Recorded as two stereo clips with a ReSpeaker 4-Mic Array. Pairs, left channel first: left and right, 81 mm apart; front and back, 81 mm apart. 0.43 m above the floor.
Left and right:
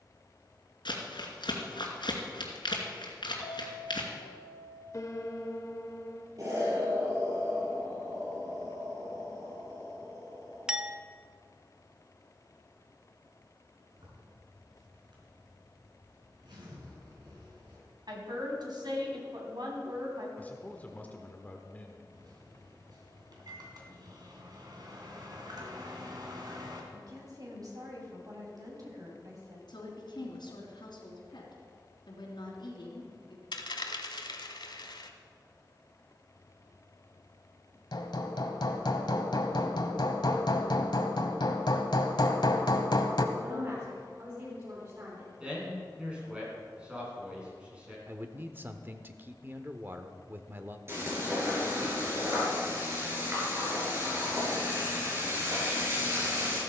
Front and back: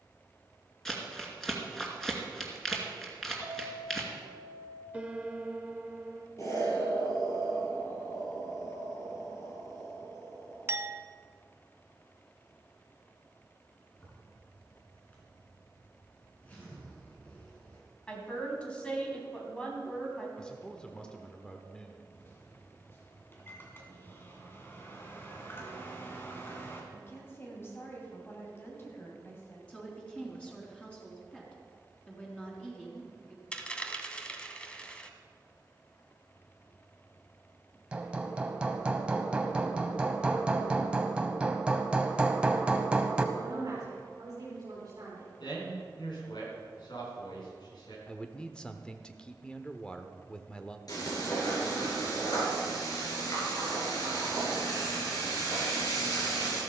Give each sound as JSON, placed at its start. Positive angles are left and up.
{"t": 0.8, "sound": "crumpling", "azimuth_deg": 85, "distance_m": 2.5}
{"t": 3.4, "sound": "a clink", "azimuth_deg": 10, "distance_m": 2.5}
{"t": 4.9, "sound": "a piano", "azimuth_deg": 110, "distance_m": 1.1}
{"t": 6.4, "sound": "an explosion", "azimuth_deg": -50, "distance_m": 5.5}
{"t": 10.7, "sound": "a clink", "azimuth_deg": -165, "distance_m": 0.6}
{"t": 13.9, "sound": "a zipper", "azimuth_deg": -70, "distance_m": 4.0}
{"t": 18.1, "sound": "a woman speaking", "azimuth_deg": -75, "distance_m": 3.5}
{"t": 20.4, "sound": "a man speaking", "azimuth_deg": 65, "distance_m": 1.3}
{"t": 22.1, "sound": "a microwave", "azimuth_deg": -60, "distance_m": 2.5}
{"t": 26.9, "sound": "a woman speaking", "azimuth_deg": -60, "distance_m": 3.5}
{"t": 29.7, "sound": "a woman speaking", "azimuth_deg": 75, "distance_m": 3.5}
{"t": 33.5, "sound": "a dropped coin", "azimuth_deg": 75, "distance_m": 1.2}
{"t": 37.9, "sound": "hammering", "azimuth_deg": 105, "distance_m": 1.1}
{"t": 43.4, "sound": "a woman speaking", "azimuth_deg": -145, "distance_m": 4.0}
{"t": 45.4, "sound": "a man speaking", "azimuth_deg": -15, "distance_m": 5.5}
{"t": 48.1, "sound": "a man speaking", "azimuth_deg": -70, "distance_m": 0.9}
{"t": 50.9, "sound": "frying", "azimuth_deg": -35, "distance_m": 5.0}